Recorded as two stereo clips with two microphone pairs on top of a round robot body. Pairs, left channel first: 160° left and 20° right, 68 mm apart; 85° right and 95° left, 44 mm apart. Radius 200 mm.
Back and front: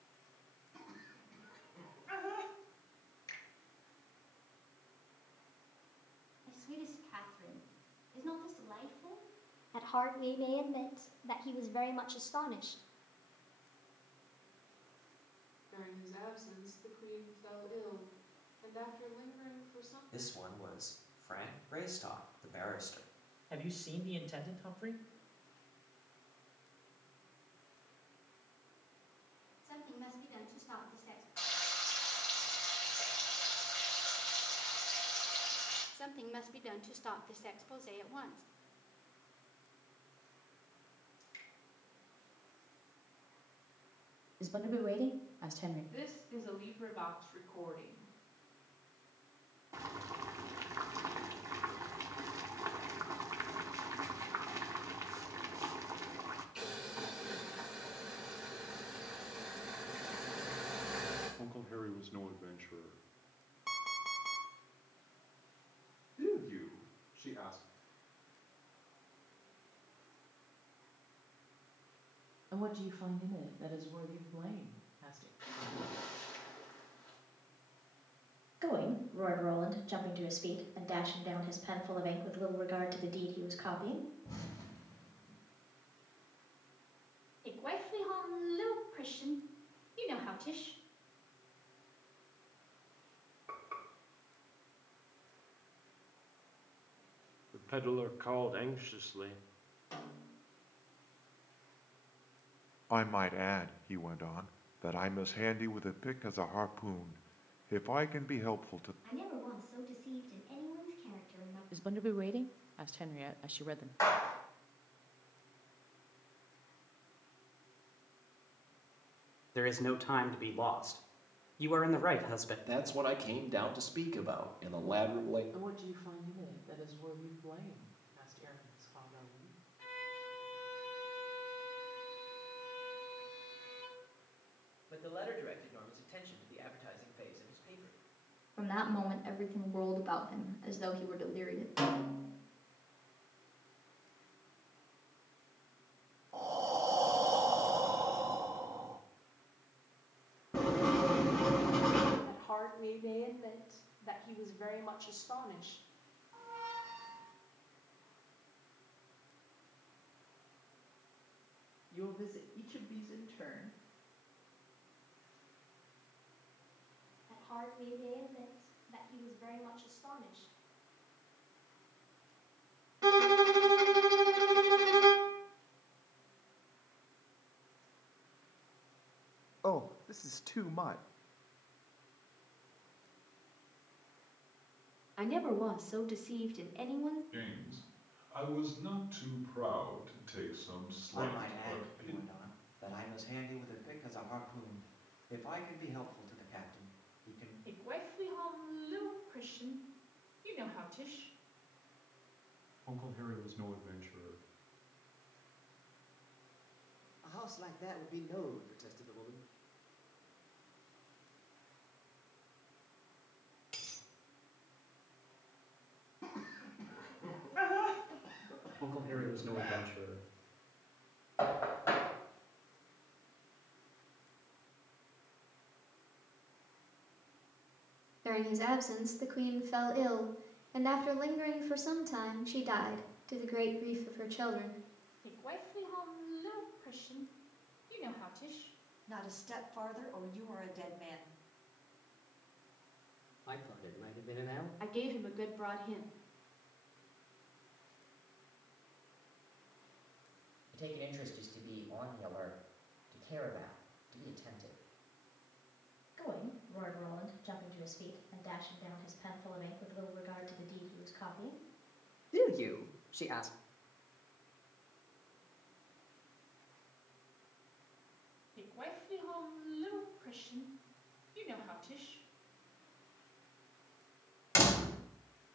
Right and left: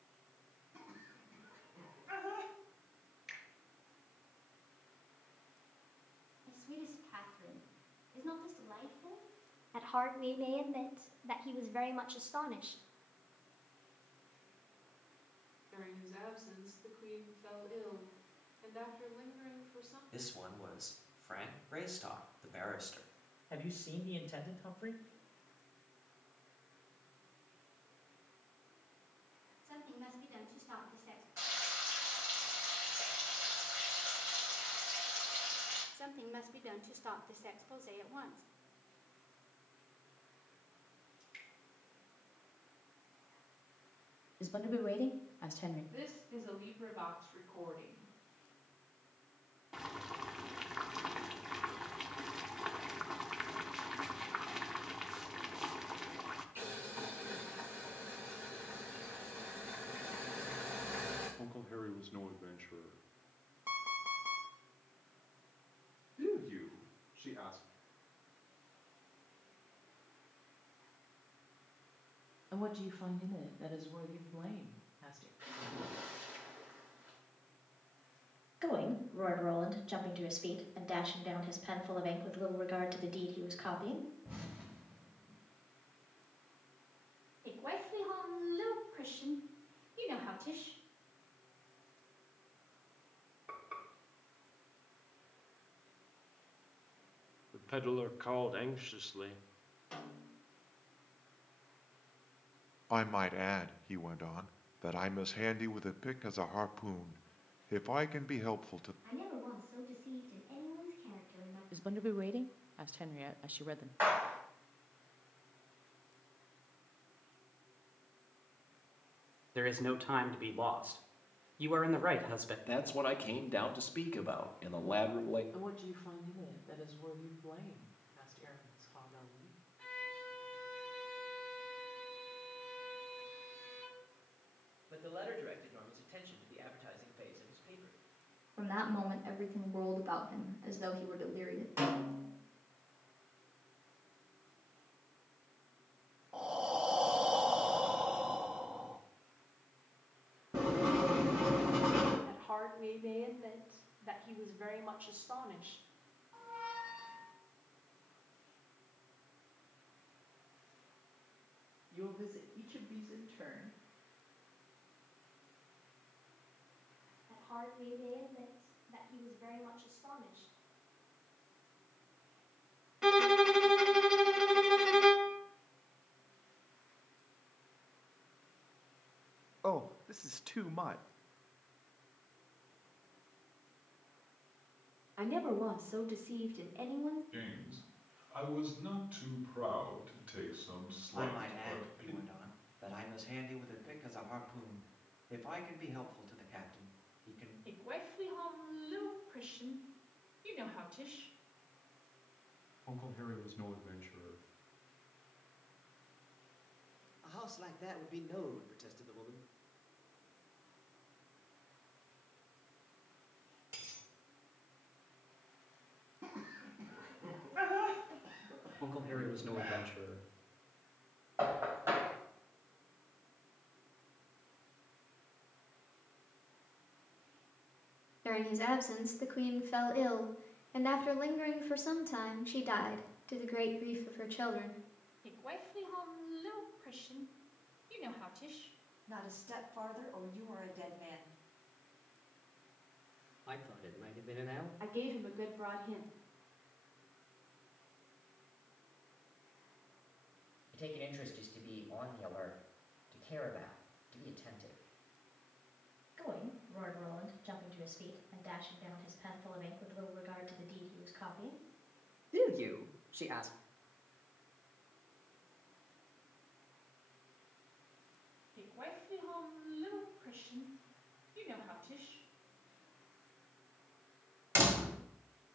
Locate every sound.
0.7 s laughter: 70° left, 4 m; by 2.5 s 90° left, 3.5 m
3.3 s a finger snap: 175° left, 4 m
6.5 s a woman speaking: 55° left, 4.5 m
9.7 s a woman speaking: 155° left, 0.8 m
15.7 s a woman speaking: 160° left, 3.5 m
20.1 s a man speaking: 175° right, 2.5 m
23.5 s a man speaking: 110° right, 1.2 m
29.6 s a woman speaking: 115° left, 4.5 m
31.4 s frying: 105° left, 1.1 m
35.9 s a woman speaking: 90° left, 1.1 m
41.2 s dripping: 165° left, 3.5 m
44.4 s a woman speaking: 60° right, 1.2 m
45.9 s a woman speaking: 95° left, 5.5 m
49.7 s boiling: 10° left, 1.0 m
56.5 s boiling: 65° left, 3 m
61.4 s a man speaking: 135° right, 0.9 m
63.7 s an alarm clock: 65° left, 1.0 m
66.2 s a man speaking: 120° left, 3.5 m
72.5 s a woman speaking: 15° left, 1.0 m
75.4 s a splash: 120° left, 1.5 m
78.6 s a woman speaking: 20° left, 2 m
84.2 s an explosion: 145° left, 5 m
87.4 s a woman speaking: 90° left, 3 m
93.5 s frying: 35° left, 3 m
97.5 s a man speaking: 10° left, 0.9 m
99.9 s a snare drum: 155° right, 1.3 m
102.9 s a man speaking: 150° right, 0.5 m
109.0 s a woman speaking: 70° left, 5 m
111.7 s a woman speaking: 45° left, 0.6 m
114.0 s a gunshot: 130° left, 4 m
119.5 s a man speaking: 135° left, 1.1 m
122.7 s a man speaking: 45° right, 1.0 m
125.5 s a woman speaking: 25° right, 1.5 m
129.8 s a violin: 160° right, 1.2 m
134.9 s a man speaking: 110° left, 2.5 m
138.6 s a woman speaking: 90° left, 1.8 m
141.8 s a snare drum: 65° left, 4 m
146.3 s breathing: 20° left, 0.8 m
150.5 s writing: 105° left, 0.5 m
152.3 s a woman speaking: 145° left, 1.4 m
156.3 s a squeak: 35° left, 1.4 m
161.9 s a man speaking: 115° left, 1.1 m
167.3 s a woman speaking: 75° left, 2.0 m
173.0 s a violin: 15° left, 0.6 m
179.6 s a man speaking: 170° left, 0.6 m
185.2 s a woman speaking: 65° left, 1.5 m
187.3 s a man speaking: 40° left, 4 m
191.1 s a man speaking: 165° left, 3 m
197.7 s a woman speaking: 25° left, 2.5 m
202.9 s a man speaking: 65° right, 1.8 m
207.2 s a man speaking: 165° right, 1.4 m
213.7 s a dropped coin: 85° left, 1.9 m
216.2 s laughter: 105° left, 1.0 m
218.8 s a man speaking: 30° left, 3 m
221.4 s knocking: 110° left, 5.5 m
228.2 s a woman speaking: 55° right, 1.4 m
235.2 s a woman speaking: 170° left, 1.9 m
239.1 s a woman speaking: 65° left, 2.5 m
243.5 s a man speaking: 165° left, 1.5 m
244.8 s a woman speaking: 85° left, 1.6 m
250.7 s a man speaking: 40° right, 2.5 m
256.2 s a woman speaking: 135° left, 3.5 m
262.3 s a man speaking: 120° left, 0.9 m
268.6 s a woman speaking: 70° left, 2.5 m
274.6 s a door slam: 115° left, 1.2 m